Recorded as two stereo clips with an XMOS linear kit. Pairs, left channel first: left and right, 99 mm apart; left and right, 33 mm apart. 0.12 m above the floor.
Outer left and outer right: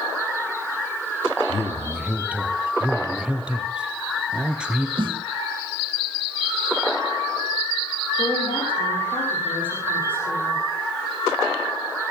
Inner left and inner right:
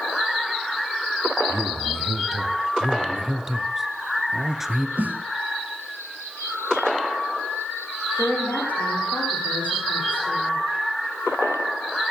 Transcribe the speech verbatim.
You on the hilltops, you on the hilltops. I'll treat you. During that time, the voice of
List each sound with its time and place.
1.5 s a man speaking: 5° right (ahead or behind), 2 m; by 2.7 s 20° right (ahead or behind), 2.5 m
2.8 s a man speaking: 10° right (ahead or behind), 1.9 m
5.0 s a snare drum: 60° right (ahead or behind), 1.1 m
8.2 s a woman speaking: 60° left (ahead or behind), 8.5 m